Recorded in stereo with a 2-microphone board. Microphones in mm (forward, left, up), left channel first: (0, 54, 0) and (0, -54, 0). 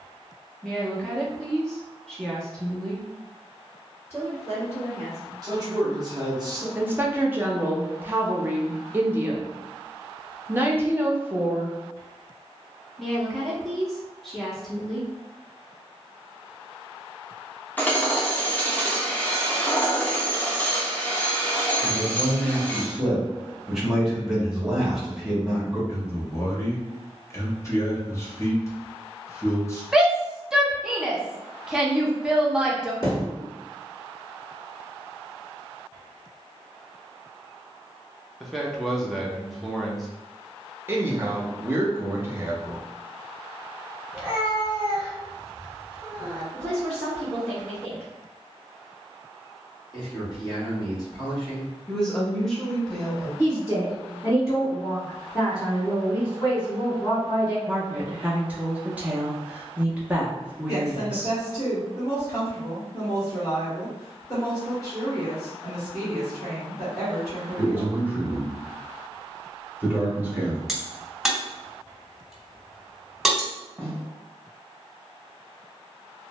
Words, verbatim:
May I look at it, please? She asked timidly. Inspector General, Cavalry, India. nineteen oh four. May I look at it, please? She asked timidly. He had one nasty slip, which might have been his last if he had not gro- in the body, empty at his feet, filled... Mister Penis! Can you fill my do- The fact was that in Florence... Anyhow, we're going to have rum. A place where some people think they think. If your piano needs polishing... He was unusually pale and... He's dead, and he don't walk. That I know. Leastways, he won't walk by day. Margaret, having told her tale, leaned back with weariness. Yes, and the best too. The most comfortable, the most reliable, the most luxurious, and the speediest train that ever turned a wheel. It was a wintry one. The darkness gathered.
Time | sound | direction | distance
0.6 | a woman speaking | 5° left (ahead or behind) | 0.6 m
4.1 | a woman speaking | 25° left (ahead or behind) | 1.2 m
5.4 | a man speaking | 35° right (ahead or behind) | 1.0 m
6.8 | a woman speaking | 20° right (ahead or behind) | 0.5 m
13.0 | a woman speaking | centre (ahead or behind) | 1.1 m
17.8 | hammering | 15° left (ahead or behind) | 0.7 m
21.8 | a man speaking | 5° right (ahead or behind) | 0.9 m
25.9 | a man speaking | 25° left (ahead or behind) | 0.7 m
29.9 | a shout | 5° right (ahead or behind) | 0.6 m
33.0 | a thud | 40° left (ahead or behind) | 0.9 m
38.4 | a man speaking | centre (ahead or behind) | 0.6 m
40.9 | a man speaking | 20° right (ahead or behind) | 0.6 m
44.1 | a cat meowing | 10° right (ahead or behind) | 0.9 m
46.5 | a woman speaking | 10° left (ahead or behind) | 1.8 m
49.9 | a man speaking | 35° left (ahead or behind) | 1.2 m
51.9 | a woman speaking | 5° left (ahead or behind) | 0.9 m
53.4 | a woman speaking | 40° left (ahead or behind) | 2.0 m
57.7 | a woman speaking | 10° right (ahead or behind) | 0.6 m
60.7 | a woman speaking | 40° left (ahead or behind) | 1.4 m
67.6 | a man speaking | 20° right (ahead or behind) | 1.0 m
70.7 | a crack | 5° right (ahead or behind) | 0.7 m
73.8 | a snare drum | 15° left (ahead or behind) | 1.4 m